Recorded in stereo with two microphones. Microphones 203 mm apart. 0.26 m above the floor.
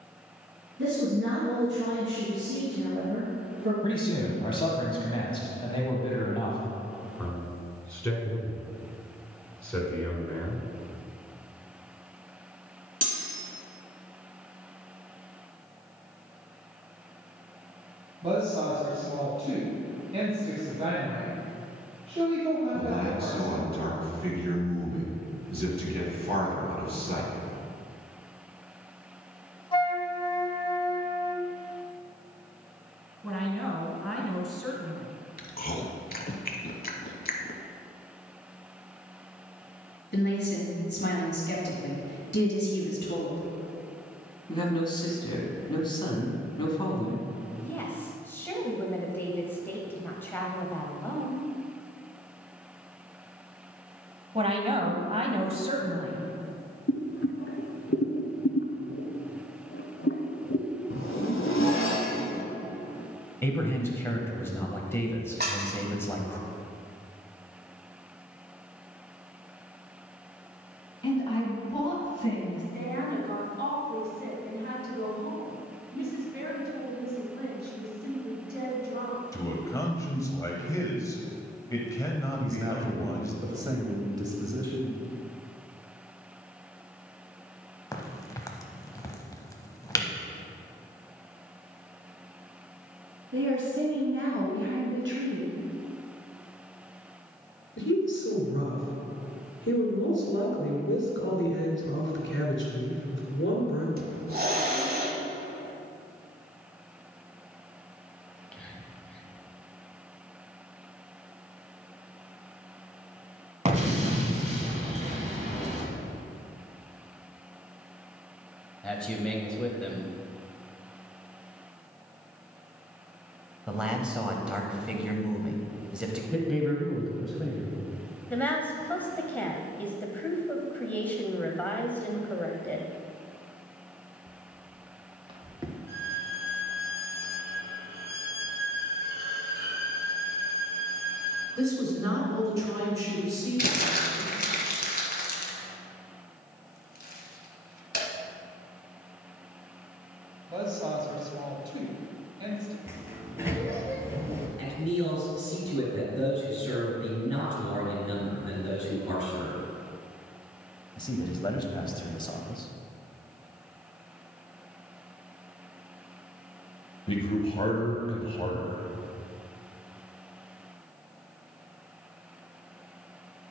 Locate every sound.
0.8 s a woman speaking: 60° right (ahead or behind), 3.5 m
3.8 s a man speaking: 25° left (ahead or behind), 1.3 m
7.2 s a man speaking: 5° left (ahead or behind), 2 m
13.0 s cutlery clinking: 40° right (ahead or behind), 2.0 m
18.2 s a woman speaking: 30° right (ahead or behind), 1.8 m
22.7 s a man speaking: 50° right (ahead or behind), 3.5 m
29.7 s a flute: 25° left (ahead or behind), 0.6 m
33.2 s a woman speaking: centre (ahead or behind), 2.5 m
35.4 s chewing: 45° left (ahead or behind), 0.9 m
40.1 s a woman speaking: 55° left (ahead or behind), 2 m
44.5 s a man speaking: 20° left (ahead or behind), 1.9 m
47.6 s a woman speaking: 10° left (ahead or behind), 1.3 m
54.4 s a woman speaking: 30° right (ahead or behind), 1.2 m
56.9 s boiling: 75° left (ahead or behind), 1.0 m
60.9 s a zipper: 75° left (ahead or behind), 2.5 m
63.4 s a man speaking: 10° left (ahead or behind), 1.1 m
65.4 s dishes clattering: 50° right (ahead or behind), 1.2 m
71.0 s a woman speaking: 20° left (ahead or behind), 2.5 m
72.7 s a woman speaking: 55° right (ahead or behind), 3 m
79.3 s a man speaking: 15° left (ahead or behind), 1.1 m
82.4 s a man speaking: 20° right (ahead or behind), 1.0 m
87.9 s a crack: 15° left (ahead or behind), 0.8 m
93.3 s a woman speaking: 65° right (ahead or behind), 3 m
97.8 s a woman speaking: 65° left (ahead or behind), 2.5 m
104.0 s a hiss: 45° right (ahead or behind), 1.1 m
108.3 s whispering: 5° left (ahead or behind), 1.7 m
113.7 s an explosion: 35° right (ahead or behind), 1.5 m
118.8 s a man speaking: 5° left (ahead or behind), 1.1 m
123.7 s a man speaking: 5° right (ahead or behind), 1.1 m
126.3 s a man speaking: centre (ahead or behind), 1.2 m
128.3 s a woman speaking: 10° left (ahead or behind), 1.1 m
134.3 s footsteps: 50° right (ahead or behind), 0.9 m; by 135.8 s 15° right (ahead or behind), 1.5 m
135.9 s a violin: 50° right (ahead or behind), 1.5 m
141.6 s a woman speaking: 15° right (ahead or behind), 3 m
143.6 s crumpling: 45° left (ahead or behind), 1.2 m
150.5 s a woman speaking: 20° right (ahead or behind), 1.5 m
152.9 s a sliding door: 10° right (ahead or behind), 1.0 m
154.6 s a man speaking: 15° right (ahead or behind), 3 m
161.0 s a man speaking: 20° left (ahead or behind), 1.0 m
167.1 s a man speaking: 25° left (ahead or behind), 1.3 m